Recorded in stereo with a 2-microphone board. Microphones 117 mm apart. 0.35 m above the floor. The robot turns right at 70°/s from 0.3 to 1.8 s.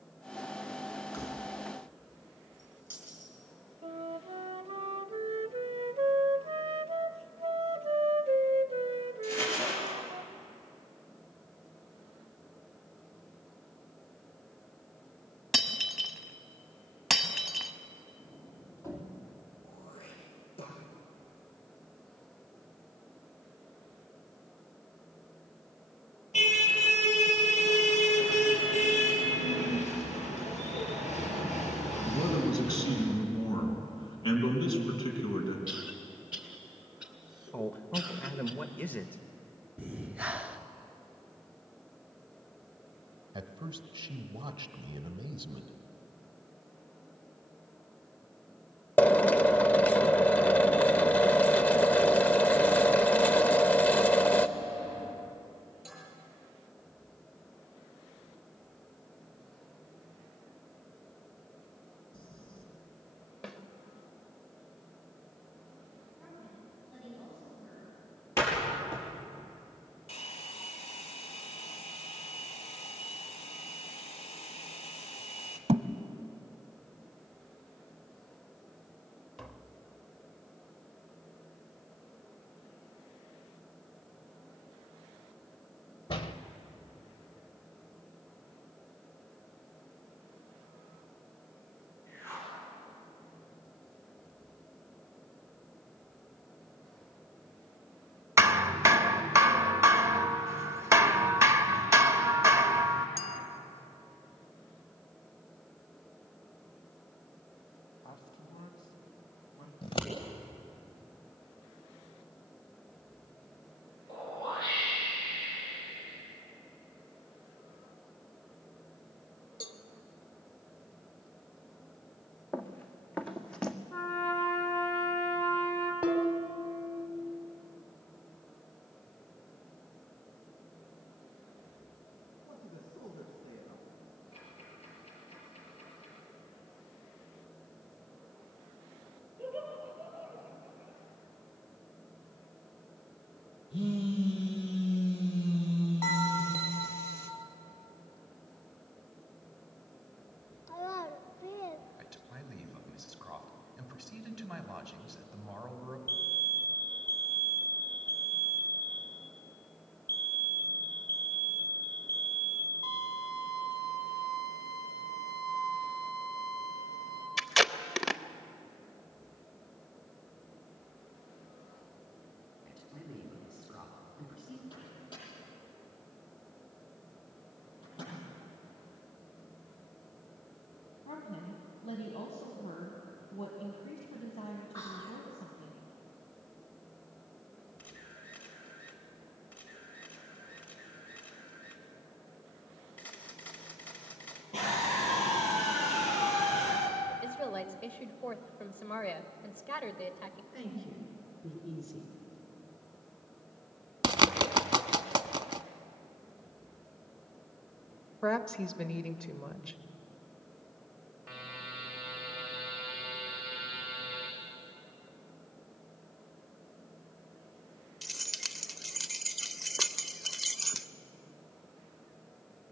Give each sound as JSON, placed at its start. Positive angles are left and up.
{"t": 1.1, "sound": "keys jangling", "side_deg": 30, "distance_m": 4.0}
{"t": 3.8, "sound": "a flute", "side_deg": -55, "distance_m": 0.5}
{"t": 9.2, "sound": "crumpling", "side_deg": 20, "distance_m": 6.0}
{"t": 15.5, "sound": "breaking glass", "side_deg": 0, "distance_m": 1.2}
{"t": 18.2, "sound": "a sliding door", "side_deg": 25, "distance_m": 3.5}
{"t": 19.6, "sound": "throat clearing", "side_deg": 50, "distance_m": 5.0}
{"t": 26.3, "sound": "a car horn", "side_deg": 80, "distance_m": 5.0}
{"t": 32.0, "sound": "a man speaking", "side_deg": 40, "distance_m": 4.0}
{"t": 35.7, "sound": "a cough", "side_deg": -10, "distance_m": 3.5}
{"t": 37.5, "sound": "a man speaking", "side_deg": 15, "distance_m": 0.8}
{"t": 39.8, "sound": "breathing", "side_deg": -10, "distance_m": 1.0}
{"t": 43.3, "sound": "a man speaking", "side_deg": -45, "distance_m": 1.1}
{"t": 49.0, "sound": "a drill", "side_deg": 15, "distance_m": 0.7}
{"t": 55.9, "sound": "dishes clattering", "side_deg": 0, "distance_m": 7.0}
{"t": 62.1, "sound": "crumpling", "side_deg": 45, "distance_m": 2.5}
{"t": 63.4, "sound": "a snare drum", "side_deg": 5, "distance_m": 1.5}
{"t": 66.2, "sound": "a woman speaking", "side_deg": 10, "distance_m": 10.0}
{"t": 68.4, "sound": "a door slam", "side_deg": 20, "distance_m": 5.5}
{"t": 70.1, "sound": "a hair dryer", "side_deg": 65, "distance_m": 1.5}
{"t": 75.7, "sound": "a thud", "side_deg": -70, "distance_m": 0.9}
{"t": 79.4, "sound": "tapping", "side_deg": 5, "distance_m": 1.0}
{"t": 86.1, "sound": "a door slam", "side_deg": 45, "distance_m": 1.2}
{"t": 92.1, "sound": "a whoosh", "side_deg": 20, "distance_m": 7.0}
{"t": 98.4, "sound": "hammering", "side_deg": -25, "distance_m": 0.8}
{"t": 103.2, "sound": "a clink", "side_deg": 55, "distance_m": 0.7}
{"t": 108.0, "sound": "a man speaking", "side_deg": 40, "distance_m": 2.5}
{"t": 109.8, "sound": "scissors", "side_deg": 45, "distance_m": 2.0}
{"t": 114.1, "sound": "a whoosh", "side_deg": 40, "distance_m": 8.5}
{"t": 119.6, "sound": "a cowbell", "side_deg": 45, "distance_m": 0.8}
{"t": 122.5, "sound": "running footsteps", "side_deg": 15, "distance_m": 1.9}
{"t": 123.9, "sound": "a trumpet", "side_deg": 20, "distance_m": 2.5}
{"t": 126.0, "sound": "dishes clattering", "side_deg": -15, "distance_m": 1.4}
{"t": 132.4, "sound": "a man speaking", "side_deg": 45, "distance_m": 3.0}
{"t": 134.3, "sound": "ticking", "side_deg": 60, "distance_m": 7.0}
{"t": 139.4, "sound": "laughter", "side_deg": -10, "distance_m": 6.0}
{"t": 143.7, "sound": "a phone buzzing", "side_deg": 45, "distance_m": 7.5}
{"t": 146.0, "sound": "a bell", "side_deg": 20, "distance_m": 1.6}
{"t": 150.7, "sound": "a child speaking", "side_deg": 25, "distance_m": 0.6}
{"t": 152.0, "sound": "a man speaking", "side_deg": 0, "distance_m": 2.5}
{"t": 156.1, "sound": "a fire alarm", "side_deg": 25, "distance_m": 5.0}
{"t": 162.8, "sound": "a violin", "side_deg": 25, "distance_m": 3.0}
{"t": 167.4, "sound": "tape being pulled", "side_deg": 0, "distance_m": 0.6}
{"t": 172.7, "sound": "a man speaking", "side_deg": 5, "distance_m": 3.5}
{"t": 174.7, "sound": "a microwave", "side_deg": 40, "distance_m": 9.5}
{"t": 181.1, "sound": "a woman speaking", "side_deg": 60, "distance_m": 2.5}
{"t": 184.7, "sound": "whispering", "side_deg": 25, "distance_m": 4.5}
{"t": 187.8, "sound": "a camera shutter", "side_deg": 15, "distance_m": 2.0}
{"t": 194.5, "sound": "a scream", "side_deg": 75, "distance_m": 9.5}
{"t": 197.1, "sound": "a woman speaking", "side_deg": 15, "distance_m": 1.2}
{"t": 200.5, "sound": "a woman speaking", "side_deg": 0, "distance_m": 4.5}
{"t": 204.0, "sound": "a bird", "side_deg": -40, "distance_m": 0.6}
{"t": 208.2, "sound": "a woman speaking", "side_deg": 5, "distance_m": 0.9}
{"t": 211.3, "sound": "a buzzer", "side_deg": 5, "distance_m": 3.5}
{"t": 218.0, "sound": "keys jangling", "side_deg": 0, "distance_m": 0.7}